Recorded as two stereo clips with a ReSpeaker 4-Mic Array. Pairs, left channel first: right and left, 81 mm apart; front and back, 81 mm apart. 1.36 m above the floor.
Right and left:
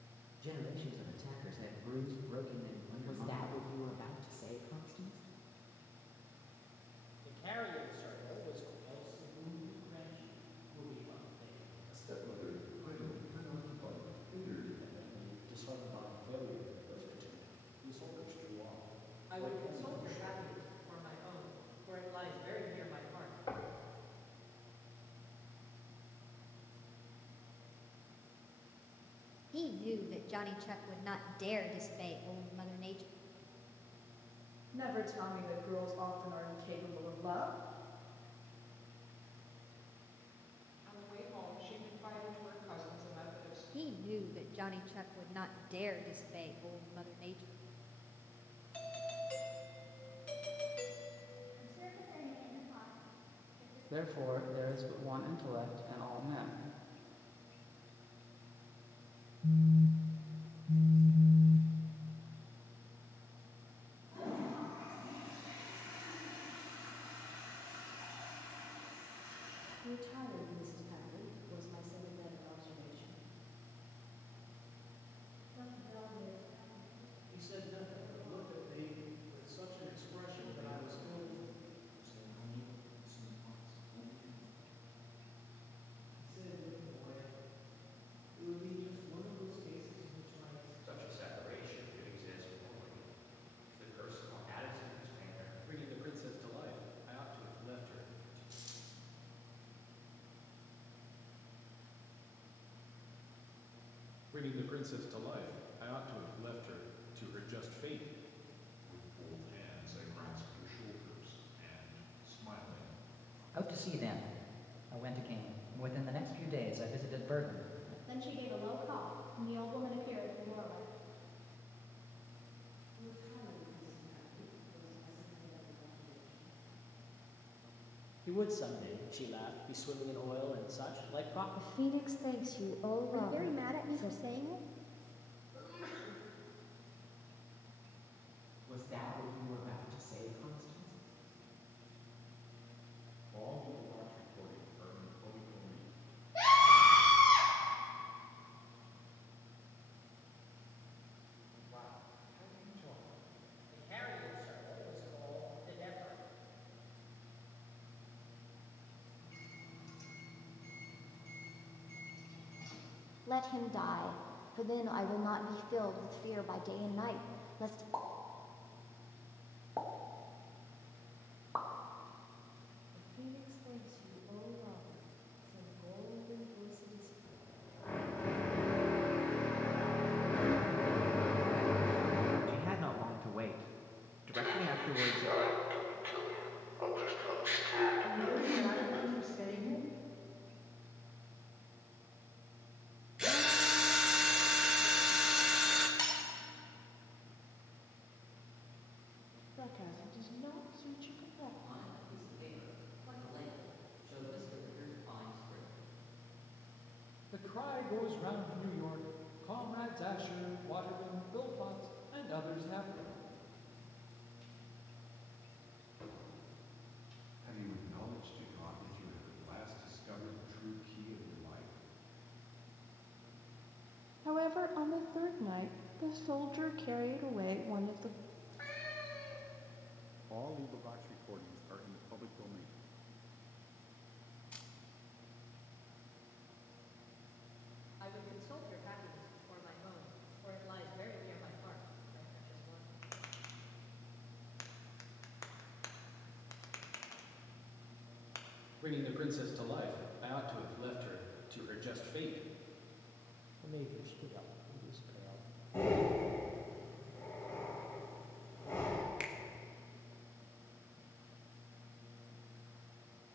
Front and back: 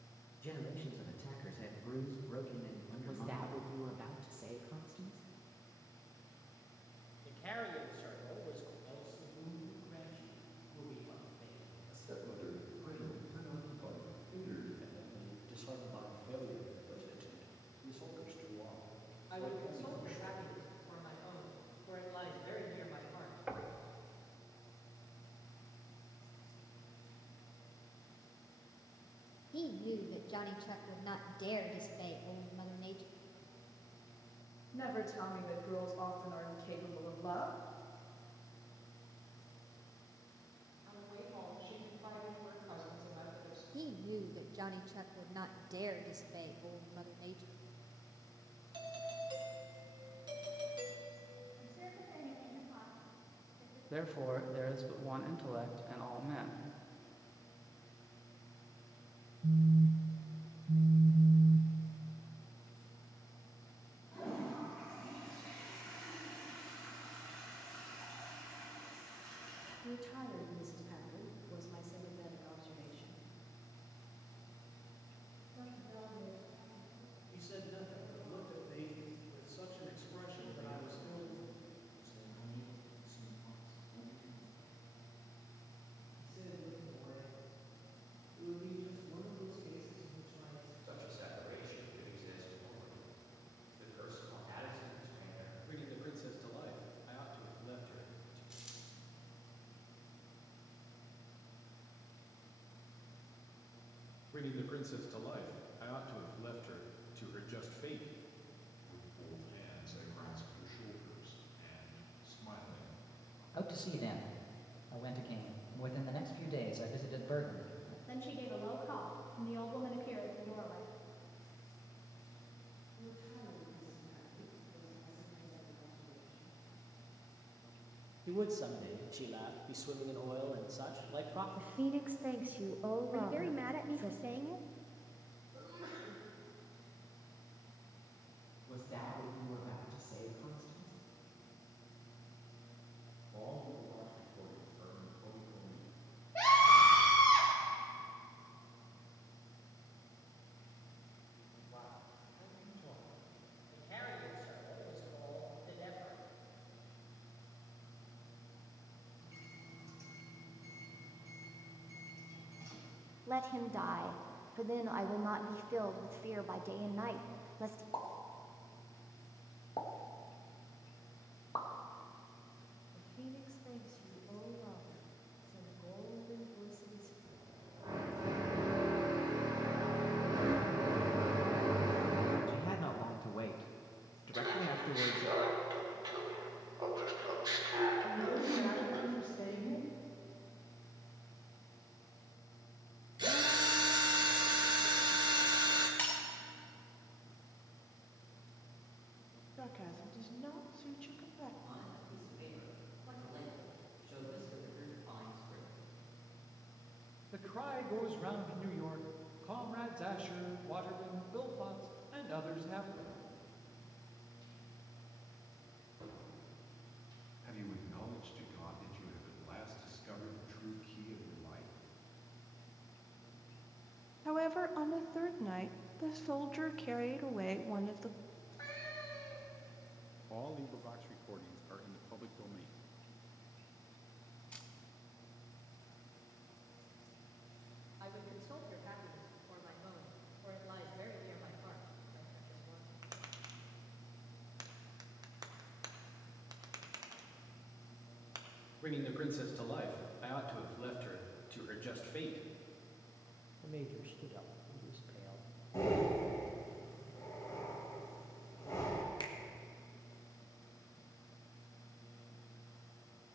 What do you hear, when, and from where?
0.4 s a man speaking: 65° left, 1.7 m
3.0 s a woman speaking: 105° right, 0.9 m
7.2 s a man speaking: 70° right, 1.7 m
8.8 s a man speaking: 75° left, 1.9 m
11.9 s a man speaking: 125° left, 5 m
14.8 s a man speaking: 105° left, 2.5 m
19.3 s a woman speaking: 30° left, 3 m
23.5 s knocking: 105° right, 1.3 m
29.5 s a woman speaking: 5° right, 1.0 m
34.7 s a woman speaking: 50° left, 1.7 m
40.9 s a woman speaking: 175° left, 4.5 m
43.7 s a woman speaking: 160° left, 0.7 m
48.7 s a doorbell: 165° right, 1.5 m
51.6 s a woman speaking: 125° left, 5 m
53.9 s a man speaking: 100° left, 1.2 m
59.4 s a phone buzzing: 175° left, 0.6 m
64.1 s a toilet flushing: 80° left, 5.5 m
69.8 s a woman speaking: 95° left, 2.5 m
75.5 s a woman speaking: 125° left, 3 m
77.3 s a man speaking: 55° left, 4.5 m
80.4 s a man speaking: 45° right, 3.5 m
86.2 s a man speaking: 125° left, 2.5 m
90.8 s a man speaking: 155° left, 5.5 m
95.7 s a man speaking: 30° left, 2.5 m
98.5 s a dropped coin: 100° left, 2.0 m
104.3 s a man speaking: 50° left, 1.1 m
108.9 s a man speaking: 30° left, 2.5 m
113.5 s a man speaking: 25° left, 1.5 m
118.1 s a woman speaking: 60° left, 2 m
123.0 s a woman speaking: 125° left, 4.5 m
128.3 s a man speaking: 135° right, 1.3 m
131.6 s a woman speaking: 115° right, 0.9 m
133.1 s a woman speaking: 120° left, 0.7 m
135.5 s a sneeze: 165° left, 3 m
138.7 s a woman speaking: 30° left, 2.5 m
143.3 s a man speaking: 155° right, 4.5 m
146.3 s a scream: 55° right, 1.7 m
151.7 s a man speaking: 30° right, 3.5 m
153.7 s a man speaking: 30° right, 4 m
159.2 s a microwave: 130° right, 3 m
163.3 s a woman speaking: 120° right, 0.9 m
167.9 s a pop: 20° left, 1.3 m
172.9 s a woman speaking: 80° left, 1.7 m
177.2 s a drill: 160° right, 3 m
182.5 s a man speaking: 20° left, 0.9 m
184.3 s laughter: 150° left, 2 m
188.0 s a woman speaking: 5° right, 3.5 m
193.2 s a drill: 170° left, 1.0 m
196.0 s breaking glass: 65° right, 2 m
199.6 s a woman speaking: 75° right, 1.3 m
201.6 s a man speaking: 120° left, 4 m
207.3 s a man speaking: 105° right, 1.6 m
213.0 s a cupboard door: 175° left, 3 m
217.4 s a man speaking: 80° left, 2 m
224.2 s a woman speaking: 85° left, 0.6 m
228.3 s a cat meowing: 35° right, 4 m
230.3 s a man speaking: 85° left, 0.5 m
234.5 s a camera shutter: 45° right, 0.9 m
238.0 s a woman speaking: 135° right, 1.9 m
243.0 s tapping: 140° right, 0.9 m
248.8 s a man speaking: 70° left, 1.7 m
253.6 s a man speaking: 115° left, 1.1 m
255.7 s breathing: 40° right, 2 m
259.2 s a finger snap: 10° left, 0.9 m